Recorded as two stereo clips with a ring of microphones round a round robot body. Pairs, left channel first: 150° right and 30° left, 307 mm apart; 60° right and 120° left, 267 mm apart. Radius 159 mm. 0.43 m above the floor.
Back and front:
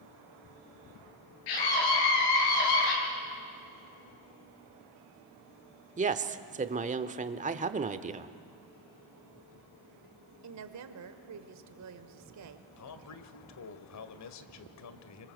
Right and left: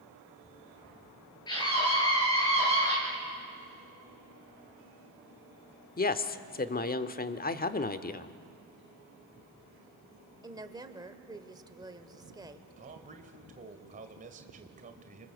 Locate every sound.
1.5 s a scream: 135° right, 7 m; by 3.0 s 140° right, 6.5 m
6.0 s a woman speaking: 25° right, 1.1 m
10.4 s a woman speaking: 45° left, 1.6 m
12.8 s a man speaking: straight behind, 1.6 m